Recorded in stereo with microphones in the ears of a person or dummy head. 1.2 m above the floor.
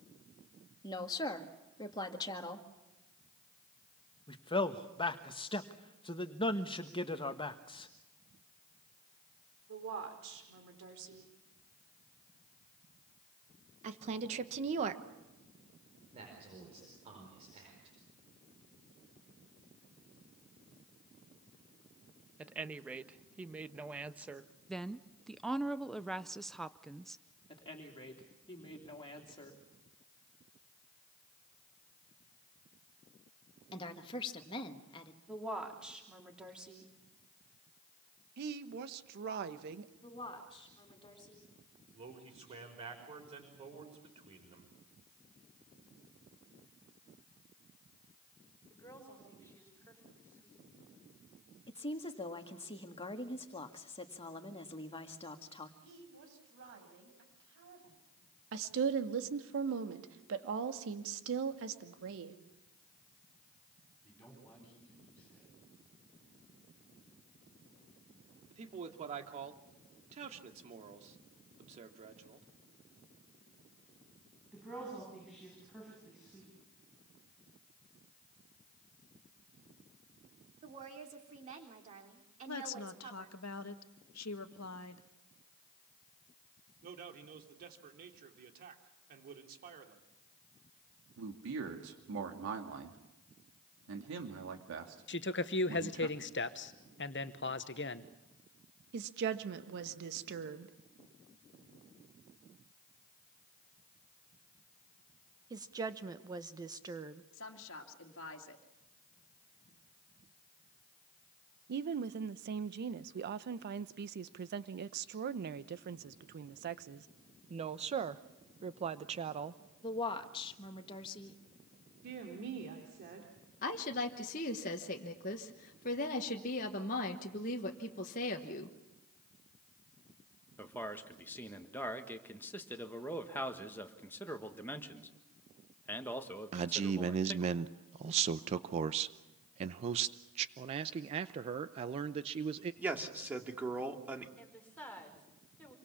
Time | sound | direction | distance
0.8 | a woman speaking | 25° left (ahead or behind) | 1.9 m
4.3 | a man speaking | 30° left (ahead or behind) | 1.3 m
9.7 | a woman speaking | 75° right (ahead or behind) | 4.5 m
13.8 | a woman speaking | 40° right (ahead or behind) | 1.4 m
16.1 | a man speaking | 40° right (ahead or behind) | 5 m
22.4 | a woman speaking | 10° right (ahead or behind) | 1.0 m
24.7 | a woman speaking | 5° left (ahead or behind) | 0.6 m
27.5 | a woman speaking | 25° left (ahead or behind) | 3 m
33.7 | a woman speaking | 30° left (ahead or behind) | 1.8 m
35.3 | a woman speaking | 5° right (ahead or behind) | 3.5 m
38.4 | a woman speaking | 55° right (ahead or behind) | 1.5 m
40.0 | a woman speaking | 30° left (ahead or behind) | 4 m
41.9 | a man speaking | 30° right (ahead or behind) | 5.5 m
48.7 | a woman speaking | 15° left (ahead or behind) | 5.5 m
51.7 | a woman speaking | 30° left (ahead or behind) | 1.6 m
55.8 | a woman speaking | 70° right (ahead or behind) | 7.5 m
58.5 | a woman speaking | 75° right (ahead or behind) | 2 m
64.0 | a man speaking | 10° left (ahead or behind) | 10 m
68.5 | a man speaking | 40° right (ahead or behind) | 2 m
74.5 | a woman speaking | centre (ahead or behind) | 8 m
80.6 | a woman speaking | 35° right (ahead or behind) | 3 m
82.5 | a woman speaking | 85° left | 1.2 m
86.8 | a man speaking | 55° right (ahead or behind) | 3 m
91.2 | a man speaking | 75° right (ahead or behind) | 2.5 m
95.1 | a man speaking | 55° left (ahead or behind) | 1.1 m
98.9 | a woman speaking | 60° right (ahead or behind) | 1.3 m
105.5 | a woman speaking | 20° right (ahead or behind) | 1.1 m
107.3 | a woman speaking | 70° left (ahead or behind) | 2.0 m
111.7 | a woman speaking | 50° right (ahead or behind) | 0.9 m
117.5 | a woman speaking | 30° right (ahead or behind) | 1.0 m
119.8 | a woman speaking | 25° left (ahead or behind) | 1.4 m
122.0 | a woman speaking | 60° right (ahead or behind) | 3 m
123.6 | a woman speaking | 50° left (ahead or behind) | 1.2 m
130.6 | a man speaking | 10° left (ahead or behind) | 1.7 m
136.5 | a man speaking | 35° right (ahead or behind) | 0.8 m
140.6 | a man speaking | 35° right (ahead or behind) | 0.7 m
142.8 | a man speaking | 15° right (ahead or behind) | 2.5 m
144.4 | a woman speaking | 10° left (ahead or behind) | 4 m